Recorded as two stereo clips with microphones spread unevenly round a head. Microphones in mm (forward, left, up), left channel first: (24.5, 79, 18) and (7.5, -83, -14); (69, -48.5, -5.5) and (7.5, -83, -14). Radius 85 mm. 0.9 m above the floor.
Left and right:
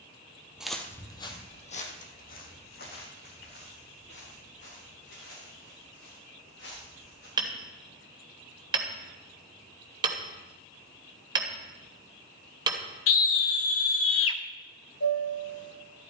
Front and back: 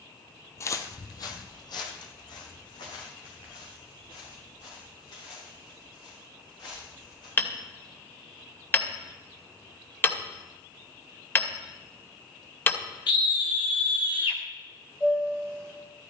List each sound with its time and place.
0.6 s footsteps: 5° right, 1.7 m; by 7.3 s 75° left, 10.5 m
7.4 s hammering: 30° right, 2.5 m
13.1 s a scream: 90° left, 1.8 m
15.0 s a chime: 105° left, 6.5 m